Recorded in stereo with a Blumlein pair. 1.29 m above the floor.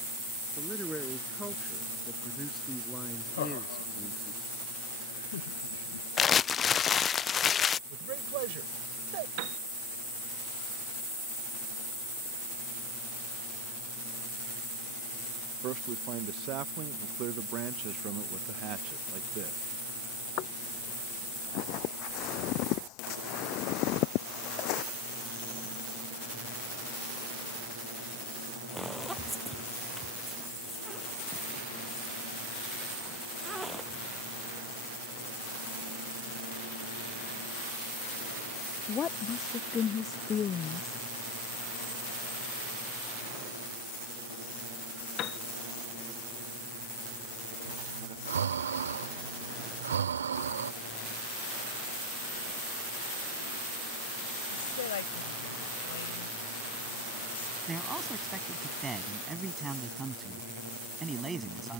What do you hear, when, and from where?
0.6 s a man speaking: 5° right; by 4.3 s straight ahead
3.3 s laughter: 60° left
6.2 s crumpling: 25° left
7.9 s a man speaking: 45° right
9.4 s a piano: 45° right
15.6 s a man speaking: 40° right
20.4 s footsteps: 40° left
28.7 s footsteps: straight ahead
38.9 s a woman speaking: 25° left
45.2 s a piano: 35° left
47.6 s breathing: 70° right
54.5 s a woman speaking: 65° left
57.7 s a man speaking: 15° right